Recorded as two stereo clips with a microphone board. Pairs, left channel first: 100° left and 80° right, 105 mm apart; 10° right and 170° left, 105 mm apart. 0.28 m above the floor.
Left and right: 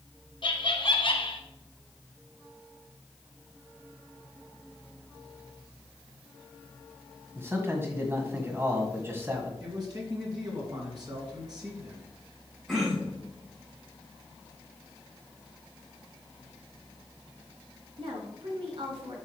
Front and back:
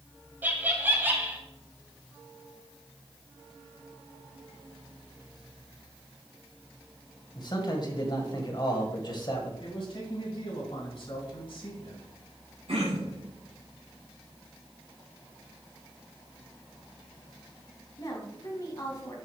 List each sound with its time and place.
0.4 s laughter: 100° left, 1.7 m
7.3 s a man speaking: 20° right, 1.8 m
9.6 s a man speaking: 40° right, 3 m
12.7 s throat clearing: 170° right, 4.5 m
18.0 s a woman speaking: 60° right, 2.5 m